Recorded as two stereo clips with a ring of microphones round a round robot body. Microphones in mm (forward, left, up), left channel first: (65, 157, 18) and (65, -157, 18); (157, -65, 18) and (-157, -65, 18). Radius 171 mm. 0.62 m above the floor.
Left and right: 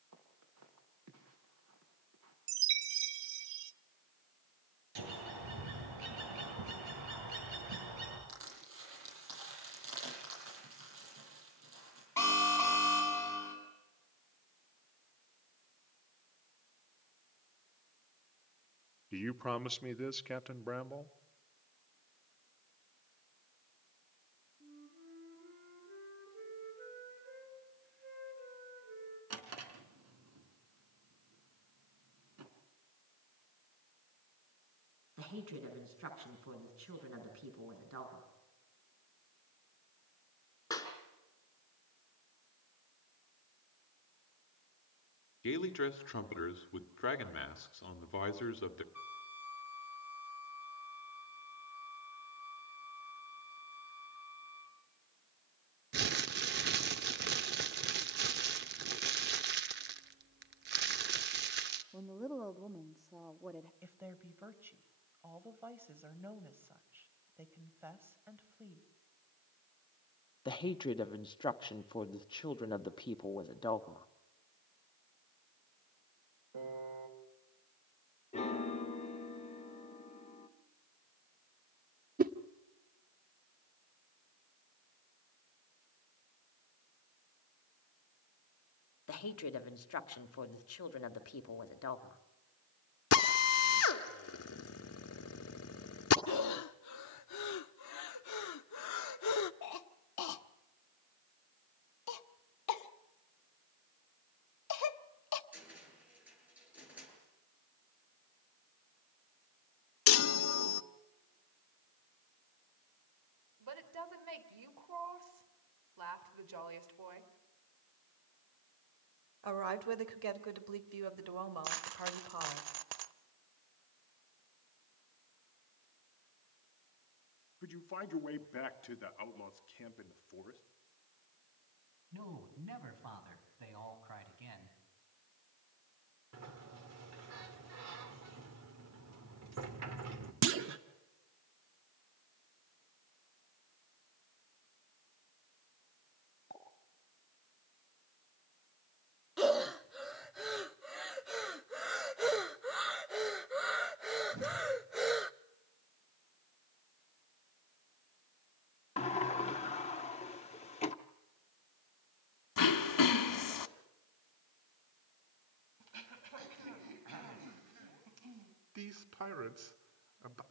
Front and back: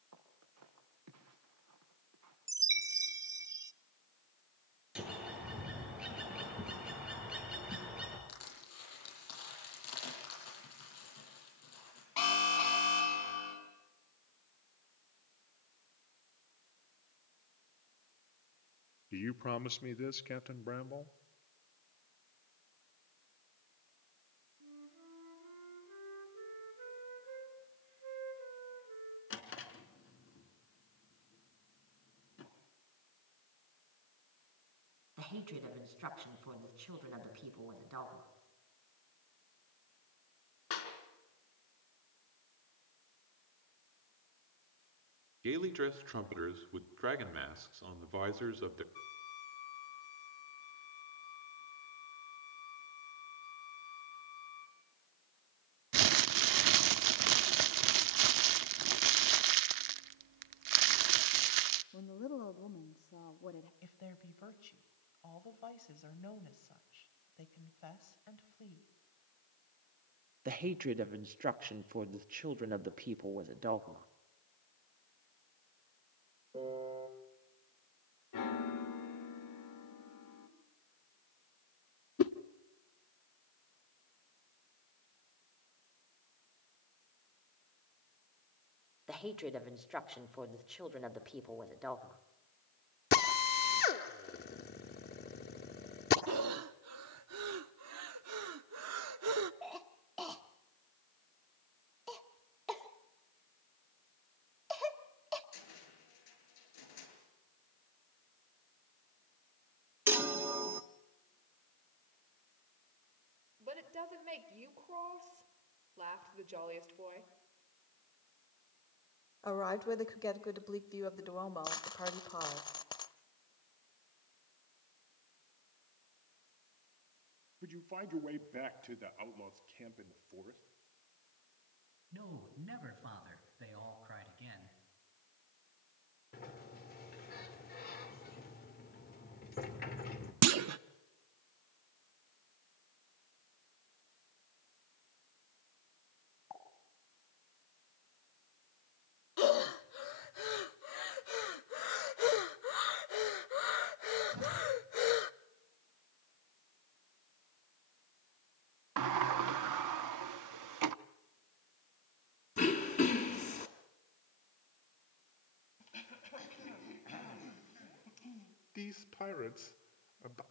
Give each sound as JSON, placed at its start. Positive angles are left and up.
{"t": 0.1, "sound": "footsteps", "azimuth_deg": -140, "distance_m": 5.5}
{"t": 2.5, "sound": "a chime", "azimuth_deg": -100, "distance_m": 0.7}
{"t": 5.0, "sound": "a bird", "azimuth_deg": -95, "distance_m": 9.5}
{"t": 8.3, "sound": "crushing", "azimuth_deg": -40, "distance_m": 9.5}
{"t": 12.2, "sound": "an alarm", "azimuth_deg": 10, "distance_m": 8.5}
{"t": 19.1, "sound": "a man speaking", "azimuth_deg": 0, "distance_m": 0.8}
{"t": 24.6, "sound": "a flute", "azimuth_deg": -155, "distance_m": 6.5}
{"t": 29.3, "sound": "a drawer", "azimuth_deg": -50, "distance_m": 3.5}
{"t": 35.2, "sound": "a woman speaking", "azimuth_deg": -145, "distance_m": 5.5}
{"t": 40.7, "sound": "a clap", "azimuth_deg": 10, "distance_m": 5.5}
{"t": 45.4, "sound": "a man speaking", "azimuth_deg": 135, "distance_m": 1.4}
{"t": 48.9, "sound": "a trumpet", "azimuth_deg": -5, "distance_m": 3.0}
{"t": 55.9, "sound": "crumpling", "azimuth_deg": -155, "distance_m": 0.6}
{"t": 61.9, "sound": "a woman speaking", "azimuth_deg": 0, "distance_m": 1.0}
{"t": 63.8, "sound": "a woman speaking", "azimuth_deg": -5, "distance_m": 3.0}
{"t": 70.5, "sound": "a woman speaking", "azimuth_deg": 150, "distance_m": 0.8}
{"t": 76.5, "sound": "a piano", "azimuth_deg": -110, "distance_m": 3.0}
{"t": 78.3, "sound": "a piano", "azimuth_deg": 25, "distance_m": 2.5}
{"t": 82.2, "sound": "a whoosh", "azimuth_deg": -30, "distance_m": 1.2}
{"t": 89.1, "sound": "a woman speaking", "azimuth_deg": 90, "distance_m": 1.6}
{"t": 93.1, "sound": "a drill", "azimuth_deg": 60, "distance_m": 1.6}
{"t": 96.3, "sound": "breathing", "azimuth_deg": 130, "distance_m": 0.5}
{"t": 99.6, "sound": "a cough", "azimuth_deg": 90, "distance_m": 0.8}
{"t": 105.5, "sound": "a cupboard door", "azimuth_deg": -5, "distance_m": 10.0}
{"t": 110.1, "sound": "a chime", "azimuth_deg": 100, "distance_m": 0.8}
{"t": 113.6, "sound": "a woman speaking", "azimuth_deg": -115, "distance_m": 3.0}
{"t": 119.4, "sound": "a woman speaking", "azimuth_deg": -80, "distance_m": 2.5}
{"t": 121.6, "sound": "a dropped coin", "azimuth_deg": -75, "distance_m": 0.8}
{"t": 127.6, "sound": "a man speaking", "azimuth_deg": 125, "distance_m": 1.1}
{"t": 132.1, "sound": "a man speaking", "azimuth_deg": -130, "distance_m": 4.0}
{"t": 136.3, "sound": "a sliding door", "azimuth_deg": -60, "distance_m": 2.5}
{"t": 140.4, "sound": "a clunk", "azimuth_deg": -140, "distance_m": 0.6}
{"t": 146.5, "sound": "a pop", "azimuth_deg": 30, "distance_m": 4.0}
{"t": 149.4, "sound": "breathing", "azimuth_deg": 0, "distance_m": 0.5}
{"t": 154.3, "sound": "a whoosh", "azimuth_deg": -150, "distance_m": 8.0}
{"t": 159.0, "sound": "a sliding door", "azimuth_deg": 160, "distance_m": 0.6}
{"t": 162.6, "sound": "throat clearing", "azimuth_deg": 70, "distance_m": 1.2}
{"t": 165.8, "sound": "throat clearing", "azimuth_deg": -65, "distance_m": 4.5}
{"t": 168.8, "sound": "a man speaking", "azimuth_deg": -60, "distance_m": 2.5}